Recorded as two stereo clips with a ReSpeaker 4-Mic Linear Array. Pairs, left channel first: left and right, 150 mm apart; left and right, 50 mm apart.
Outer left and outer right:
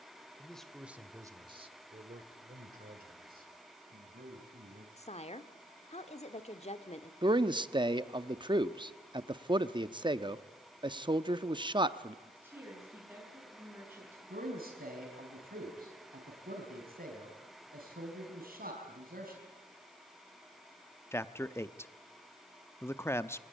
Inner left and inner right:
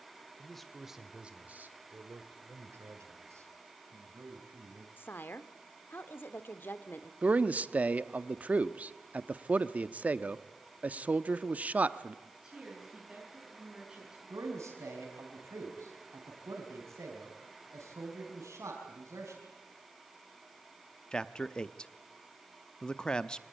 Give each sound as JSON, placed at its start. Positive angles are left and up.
{"t": 0.4, "sound": "a man speaking", "side_deg": 10, "distance_m": 2.0}
{"t": 5.0, "sound": "a woman speaking", "side_deg": 45, "distance_m": 1.2}
{"t": 7.2, "sound": "a man speaking", "side_deg": -30, "distance_m": 0.7}
{"t": 12.2, "sound": "a woman speaking", "side_deg": -15, "distance_m": 8.0}
{"t": 14.3, "sound": "a man speaking", "side_deg": -80, "distance_m": 4.0}
{"t": 21.1, "sound": "a man speaking", "side_deg": 15, "distance_m": 0.7}